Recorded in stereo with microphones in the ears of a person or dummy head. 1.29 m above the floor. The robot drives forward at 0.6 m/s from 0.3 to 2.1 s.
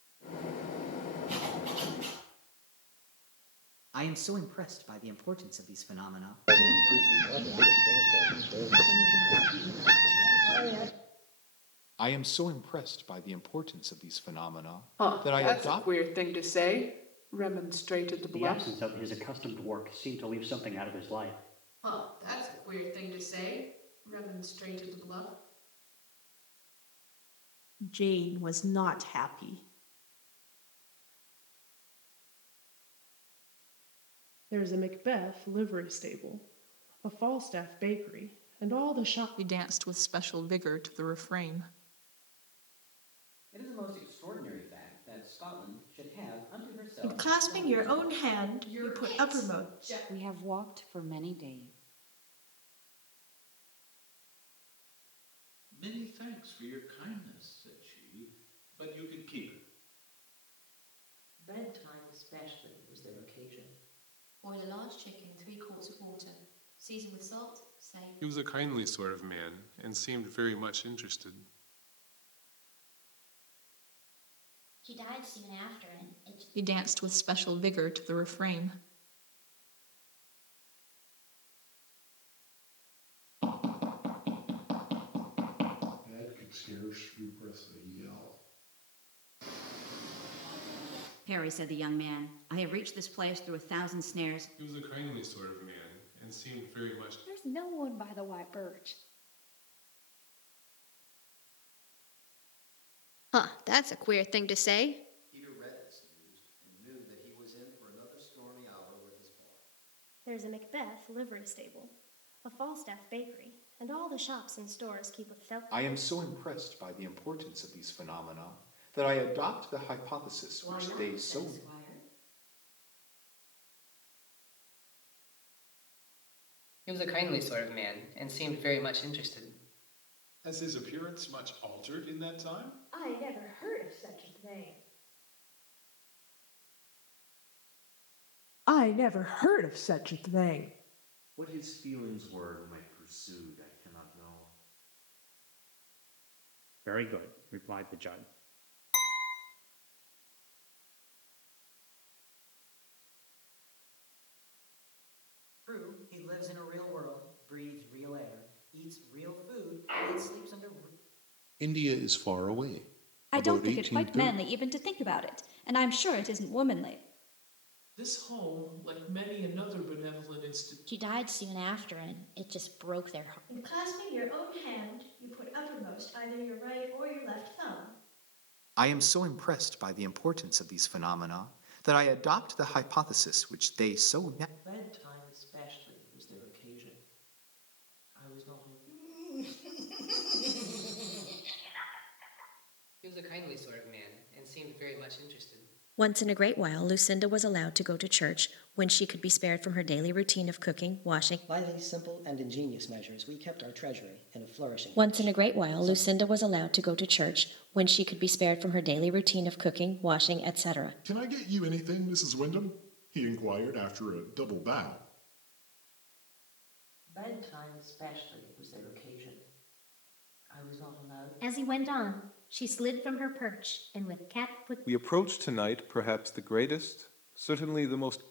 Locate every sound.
1.3 s a zipper: 35° right (ahead or behind), 6 m; by 2.2 s 40° right (ahead or behind), 6 m
3.9 s a man speaking: 65° right (ahead or behind), 1.1 m
6.5 s a scream: 15° right (ahead or behind), 0.5 m
12.0 s a man speaking: 30° left (ahead or behind), 0.9 m
15.0 s a woman speaking: 10° left (ahead or behind), 2.0 m
18.3 s a man speaking: 5° right (ahead or behind), 2.0 m
21.8 s a woman speaking: 75° right (ahead or behind), 8 m
27.8 s a woman speaking: 65° left (ahead or behind), 1.0 m
34.5 s a woman speaking: 45° right (ahead or behind), 0.8 m
39.4 s a woman speaking: 70° right (ahead or behind), 0.6 m
43.5 s a man speaking: 10° right (ahead or behind), 4.5 m
47.0 s a woman speaking: 80° right, 1.7 m
48.6 s a woman speaking: 55° right (ahead or behind), 6 m
50.1 s a woman speaking: 25° right (ahead or behind), 1.2 m
55.7 s a man speaking: 70° right (ahead or behind), 9 m
61.4 s a woman speaking: 55° right (ahead or behind), 4 m
64.4 s a woman speaking: 80° right, 5.5 m
68.2 s a man speaking: 75° right (ahead or behind), 0.7 m
74.8 s a woman speaking: 25° right (ahead or behind), 6.5 m
76.5 s a woman speaking: 80° right, 1.0 m
83.4 s tapping: 35° right (ahead or behind), 4 m
86.0 s a man speaking: 50° right (ahead or behind), 6.5 m
89.4 s footsteps: 50° right (ahead or behind), 4 m; by 91.1 s 30° right (ahead or behind), 3 m
91.3 s a woman speaking: 70° right (ahead or behind), 0.9 m
94.6 s a man speaking: 80° right, 6 m
97.3 s a woman speaking: 15° left (ahead or behind), 2 m
103.3 s a woman speaking: 60° left (ahead or behind), 0.5 m
105.3 s a man speaking: 80° right, 8.5 m
110.3 s a woman speaking: 30° right (ahead or behind), 1.4 m
115.7 s a man speaking: 15° right (ahead or behind), 2.5 m
120.6 s a woman speaking: 70° right (ahead or behind), 7 m
126.9 s a man speaking: 10° left (ahead or behind), 3 m
130.4 s a man speaking: 70° right (ahead or behind), 4 m
132.9 s a woman speaking: 5° left (ahead or behind), 3.5 m
138.7 s a woman speaking: 65° left (ahead or behind), 0.5 m
141.4 s a man speaking: 60° right (ahead or behind), 2.5 m
146.9 s a man speaking: 60° right (ahead or behind), 0.6 m
148.9 s a clink: 25° left (ahead or behind), 2 m
155.7 s a man speaking: 80° right, 4.5 m
159.9 s a clunk: 45° right (ahead or behind), 6.5 m
161.6 s a man speaking: 25° right (ahead or behind), 0.8 m
163.3 s a woman speaking: 35° left (ahead or behind), 1.1 m
168.0 s a woman speaking: 75° right (ahead or behind), 6 m
170.9 s a woman speaking: 25° right (ahead or behind), 1.3 m
173.5 s a woman speaking: 80° right, 7 m
178.8 s a man speaking: 75° right (ahead or behind), 0.6 m
184.6 s a woman speaking: 75° right (ahead or behind), 8.5 m
188.9 s laughter: centre (ahead or behind), 7.5 m
193.0 s a man speaking: 50° right (ahead or behind), 4 m
196.0 s a woman speaking: 50° left (ahead or behind), 0.5 m
201.5 s a man speaking: 35° right (ahead or behind), 1.7 m
205.0 s a woman speaking: 25° right (ahead or behind), 0.7 m
211.1 s a man speaking: 75° right (ahead or behind), 1.7 m
217.1 s a woman speaking: 15° right (ahead or behind), 8.5 m
221.4 s a woman speaking: 10° left (ahead or behind), 1.7 m
224.9 s a man speaking: 10° left (ahead or behind), 0.6 m